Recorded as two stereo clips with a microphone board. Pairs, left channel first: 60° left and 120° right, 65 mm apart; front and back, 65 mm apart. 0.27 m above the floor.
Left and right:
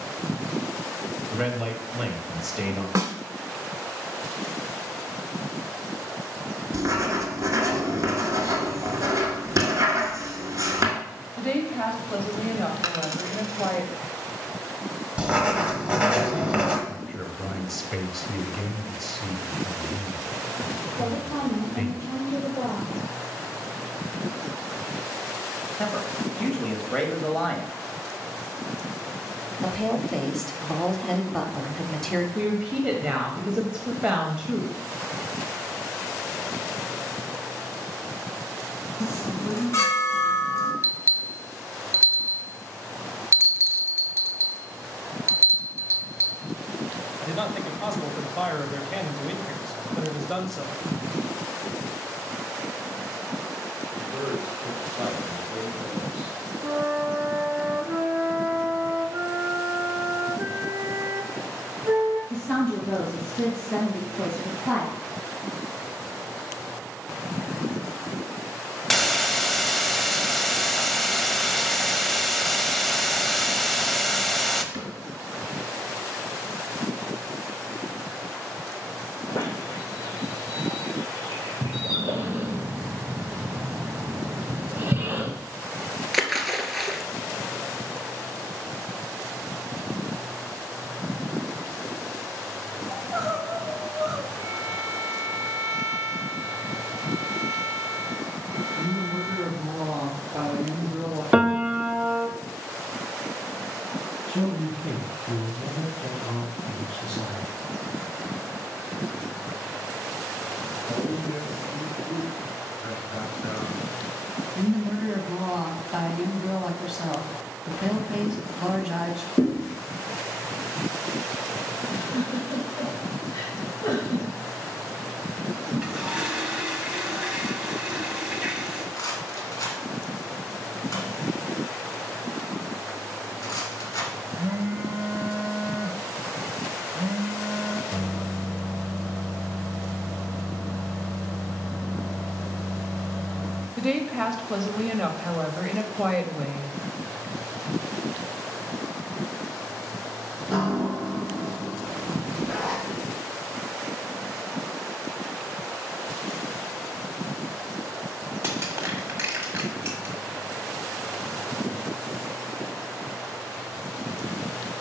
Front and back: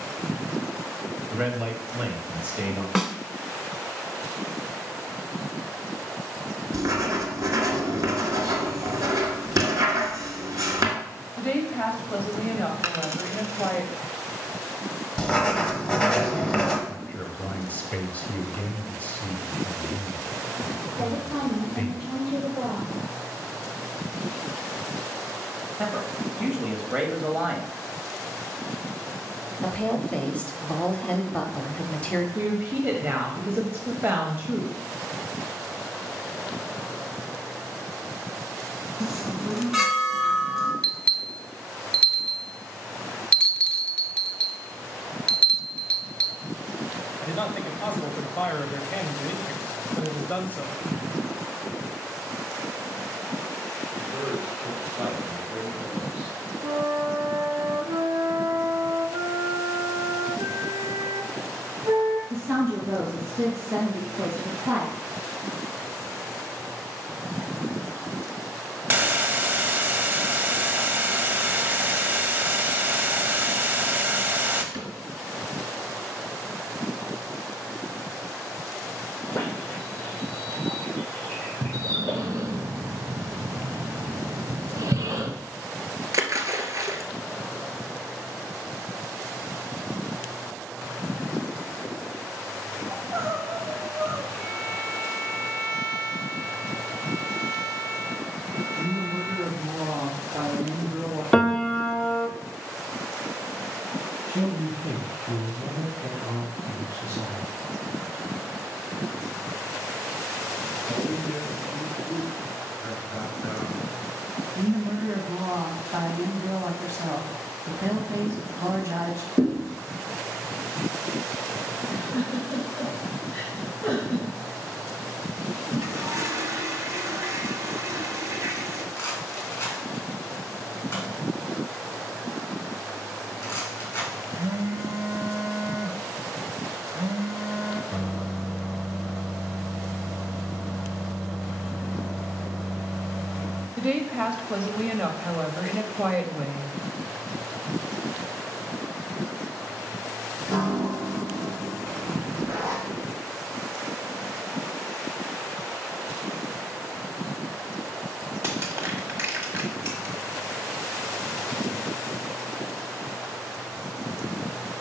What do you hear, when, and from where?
1.3 s a man speaking: 155° left, 1.6 m
3.0 s a snare drum: 95° right, 0.8 m
6.7 s writing: 155° right, 1.4 m
11.4 s a woman speaking: 30° left, 1.6 m
12.8 s a dropped coin: 140° right, 0.8 m
15.2 s writing: 65° right, 1.3 m
16.9 s a man speaking: 20° right, 1.0 m
21.0 s a woman speaking: 95° left, 3.5 m
25.8 s a man speaking: 120° left, 1.1 m
29.6 s a woman speaking: 10° right, 0.9 m
32.4 s a woman speaking: 175° right, 1.1 m
39.0 s a chime: 95° left, 1.6 m
40.8 s a bell: 75° right, 0.6 m
47.2 s a man speaking: 20° right, 1.0 m
54.0 s a man speaking: 145° right, 1.6 m
56.6 s a flute: straight behind, 0.7 m
62.3 s a woman speaking: 135° left, 4 m
68.9 s a hiss: 145° left, 0.7 m
74.7 s a cupboard door: 155° right, 1.8 m
79.3 s a squeak: 65° left, 3.5 m
81.6 s breathing: 170° right, 0.8 m
86.1 s a splash: 150° left, 0.9 m
92.9 s crying: 160° left, 1.5 m
94.4 s a violin: 55° left, 3 m
98.8 s a woman speaking: 155° right, 1.6 m
101.3 s a piano: 65° right, 0.6 m
104.3 s a man speaking: 135° left, 2.5 m
110.9 s a man speaking: 50° left, 3.5 m
114.5 s a woman speaking: 160° left, 1.9 m
119.4 s a thud: 115° left, 1.8 m
121.9 s a giggle: 70° left, 4 m
125.7 s a toilet flushing: 170° left, 1.2 m
128.9 s a rattle: 50° left, 3 m
134.3 s a phone buzzing: 165° right, 0.8 m
137.9 s a microwave: 95° left, 0.9 m
143.8 s a woman speaking: 170° left, 1.0 m
150.4 s dripping: 150° left, 3.5 m
152.5 s a zipper: 150° left, 3.5 m
158.4 s crushing: 150° right, 1.5 m